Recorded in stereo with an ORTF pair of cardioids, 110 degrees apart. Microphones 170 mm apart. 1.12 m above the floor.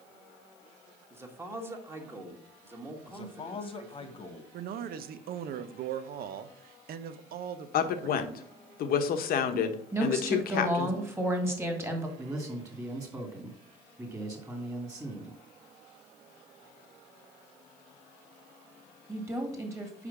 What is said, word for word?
The farther I go, the more confident. The farther I go. Bernard is the owner of Gore Hall and of all the. Up it went. The whistle sounded, Noakes and the two captains. The long, foreign stamped envelope. We listen to the unspoken. We gaze upon the unseen. You don't interfere.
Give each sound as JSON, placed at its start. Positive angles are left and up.
{"t": 1.1, "sound": "a man speaking", "azimuth_deg": -15, "distance_m": 1.5}
{"t": 3.1, "sound": "a man speaking", "azimuth_deg": 30, "distance_m": 1.3}
{"t": 4.5, "sound": "a man speaking", "azimuth_deg": -60, "distance_m": 0.7}
{"t": 7.7, "sound": "a woman speaking", "azimuth_deg": 60, "distance_m": 1.0}
{"t": 9.9, "sound": "a woman speaking", "azimuth_deg": -15, "distance_m": 2.0}
{"t": 12.2, "sound": "a man speaking", "azimuth_deg": -15, "distance_m": 2.0}
{"t": 19.1, "sound": "a woman speaking", "azimuth_deg": -15, "distance_m": 2.0}